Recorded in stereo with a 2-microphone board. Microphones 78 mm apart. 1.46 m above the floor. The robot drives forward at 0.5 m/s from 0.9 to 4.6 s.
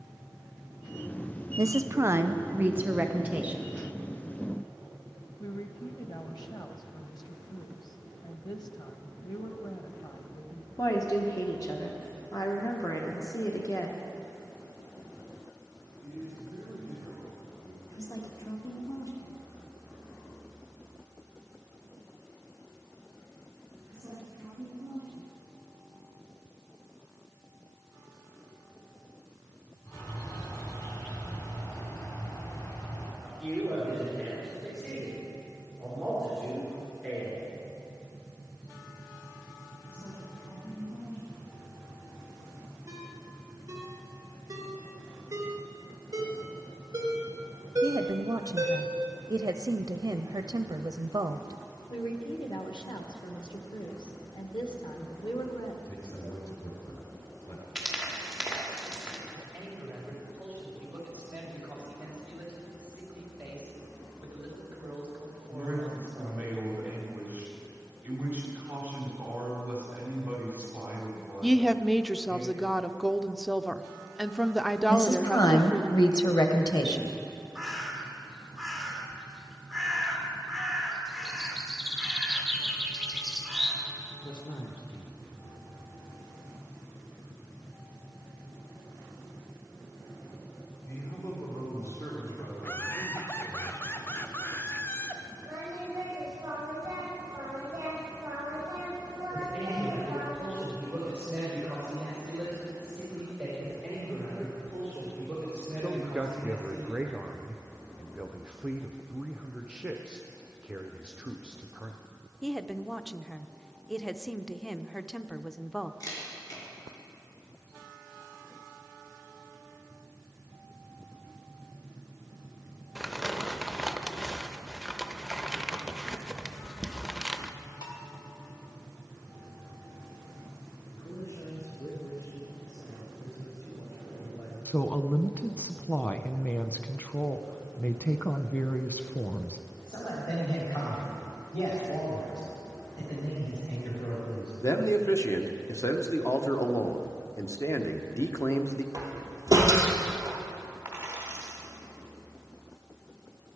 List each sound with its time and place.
1.6 s a woman speaking: 45° right (ahead or behind), 0.6 m; by 3.7 s 15° right (ahead or behind), 1.6 m
5.4 s a woman speaking: 60° left (ahead or behind), 1.3 m
10.8 s a woman speaking: 50° left (ahead or behind), 1.2 m
16.0 s a man speaking: 40° right (ahead or behind), 5 m
17.9 s a woman speaking: 50° left (ahead or behind), 2.5 m
23.8 s a woman speaking: 40° right (ahead or behind), 4 m
29.9 s a bird: 55° left (ahead or behind), 3.5 m
33.2 s a man speaking: 10° left (ahead or behind), 5.5 m
39.8 s a woman speaking: 40° left (ahead or behind), 3 m
42.9 s a ringtone: 45° right (ahead or behind), 3 m
47.8 s a woman speaking: 50° right (ahead or behind), 0.5 m
51.9 s a woman speaking: 85° left, 1.6 m
55.9 s a man speaking: 55° left (ahead or behind), 4.5 m
57.8 s frying: 10° right (ahead or behind), 2.5 m
59.3 s a man speaking: 20° right (ahead or behind), 4.5 m
65.5 s a man speaking: 25° right (ahead or behind), 4.5 m
71.4 s a woman speaking: centre (ahead or behind), 0.5 m
74.9 s a woman speaking: 60° left (ahead or behind), 1.2 m
77.5 s a bird: centre (ahead or behind), 1.8 m
84.2 s a man speaking: 75° left (ahead or behind), 1.4 m
90.8 s a man speaking: 45° left (ahead or behind), 5.5 m
92.6 s laughter: 30° left (ahead or behind), 0.6 m
95.5 s singing: 50° right (ahead or behind), 6.5 m
99.3 s a man speaking: 15° right (ahead or behind), 5 m
103.6 s a man speaking: 20° left (ahead or behind), 4 m
105.8 s a man speaking: 15° right (ahead or behind), 0.7 m
112.4 s a woman speaking: 5° left (ahead or behind), 0.6 m
116.0 s a camera shutter: 50° left (ahead or behind), 4 m
123.0 s crumpling: centre (ahead or behind), 0.6 m
127.8 s dishes clattering: 70° left (ahead or behind), 1.7 m
130.9 s a man speaking: 45° left (ahead or behind), 2.5 m
134.7 s a woman speaking: 25° left (ahead or behind), 0.7 m
139.9 s a man speaking: 70° left (ahead or behind), 3.5 m
144.6 s a man speaking: 40° left (ahead or behind), 1.0 m
148.9 s a door slam: 50° right (ahead or behind), 2.5 m
150.8 s a dropped coin: 35° right (ahead or behind), 2.5 m